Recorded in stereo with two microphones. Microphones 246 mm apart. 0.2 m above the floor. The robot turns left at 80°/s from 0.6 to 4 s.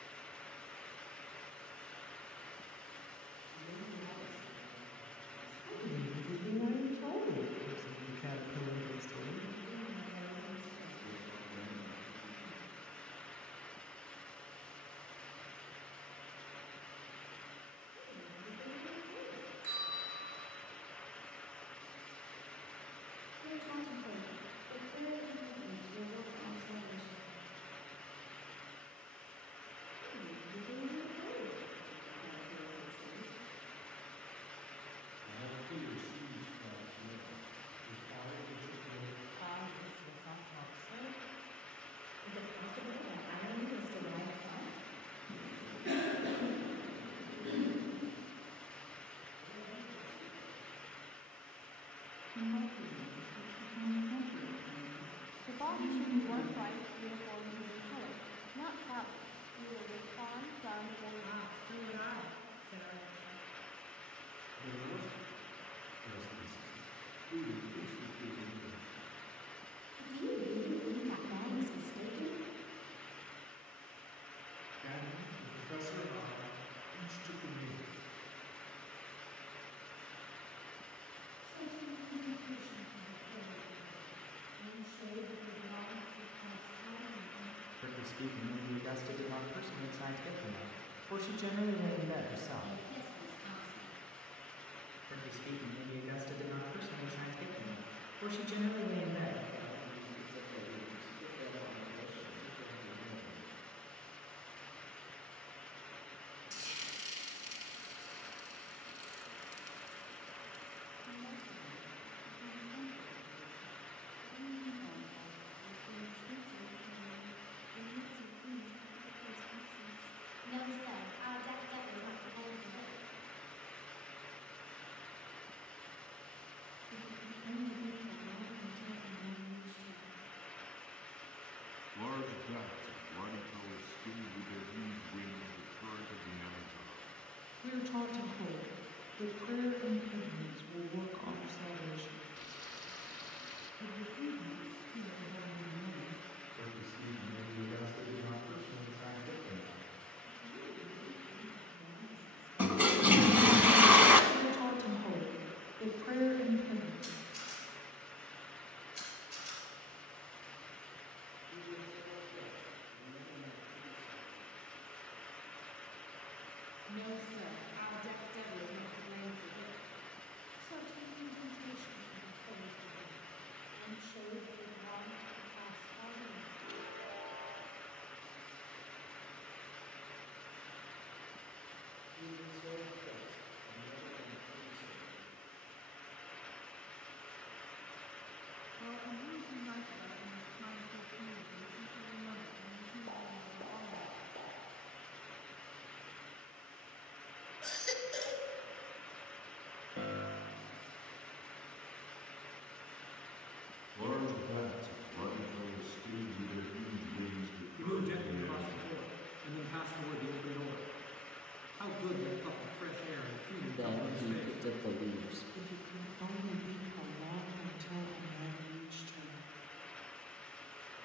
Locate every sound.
3.5 s a woman speaking: 65° right, 4 m; by 6.7 s 100° right, 4 m
5.7 s a woman speaking: 10° left (ahead or behind), 1.2 m
9.4 s a woman speaking: 75° right (ahead or behind), 4 m
11.0 s a man speaking: 45° right (ahead or behind), 3 m
17.9 s a woman speaking: 60° right (ahead or behind), 2.5 m
19.6 s a bell: 75° right (ahead or behind), 3 m
23.4 s a woman speaking: 70° right (ahead or behind), 4 m
30.0 s a woman speaking: 25° right (ahead or behind), 1.5 m
35.2 s a man speaking: 65° right (ahead or behind), 3.5 m
39.3 s a woman speaking: 20° left (ahead or behind), 1.1 m
42.2 s a woman speaking: 45° right (ahead or behind), 3 m
45.3 s a cough: 50° right (ahead or behind), 2.5 m
49.4 s a man speaking: 25° right (ahead or behind), 2.5 m
52.4 s a woman speaking: 10° right (ahead or behind), 1.7 m
55.5 s a woman speaking: 10° left (ahead or behind), 1.0 m
61.2 s a woman speaking: 45° right (ahead or behind), 1.7 m
64.6 s a man speaking: 25° right (ahead or behind), 1.6 m
70.0 s a woman speaking: 30° right (ahead or behind), 1.5 m
74.8 s a man speaking: 60° right (ahead or behind), 3 m
81.4 s a man speaking: 15° right (ahead or behind), 1.8 m
87.8 s a man speaking: 10° right (ahead or behind), 1.0 m
92.6 s a woman speaking: 25° right (ahead or behind), 3 m
95.1 s a man speaking: 45° right (ahead or behind), 2 m
99.5 s a man speaking: 55° right (ahead or behind), 4.5 m
106.5 s frying: 30° right (ahead or behind), 1.8 m
111.1 s a woman speaking: 10° left (ahead or behind), 1.1 m
115.9 s a woman speaking: 55° right (ahead or behind), 1.9 m
120.5 s a woman speaking: 20° right (ahead or behind), 1.6 m
126.9 s a woman speaking: 60° right (ahead or behind), 3.5 m
131.9 s a man speaking: 5° right (ahead or behind), 1.1 m
137.6 s a woman speaking: 30° right (ahead or behind), 1.2 m
142.4 s frying: 15° left (ahead or behind), 1.1 m
143.8 s a woman speaking: 35° right (ahead or behind), 1.7 m
146.6 s a man speaking: 55° right (ahead or behind), 2.5 m
150.3 s a woman speaking: 40° right (ahead or behind), 3 m
152.6 s a toilet flushing: 5° right (ahead or behind), 0.6 m
154.3 s a woman speaking: 10° right (ahead or behind), 1.6 m
157.0 s a camera shutter: 45° right (ahead or behind), 4 m
161.5 s a man speaking: 65° right (ahead or behind), 3 m
166.9 s a woman speaking: 40° right (ahead or behind), 1.4 m
170.6 s a man speaking: 20° left (ahead or behind), 1.0 m
176.6 s a chime: 20° right (ahead or behind), 1.3 m
182.2 s a man speaking: 60° right (ahead or behind), 3 m
188.8 s a woman speaking: 10° right (ahead or behind), 1.2 m
193.1 s a pop: 55° right (ahead or behind), 2 m
197.6 s a baby crying: 5° left (ahead or behind), 1.0 m
200.0 s a piano: 65° right (ahead or behind), 1.0 m
203.9 s a man speaking: 20° right (ahead or behind), 1.8 m
207.8 s a man speaking: 10° right (ahead or behind), 2 m
213.8 s a man speaking: 25° right (ahead or behind), 1.0 m
215.5 s a woman speaking: 25° right (ahead or behind), 1.3 m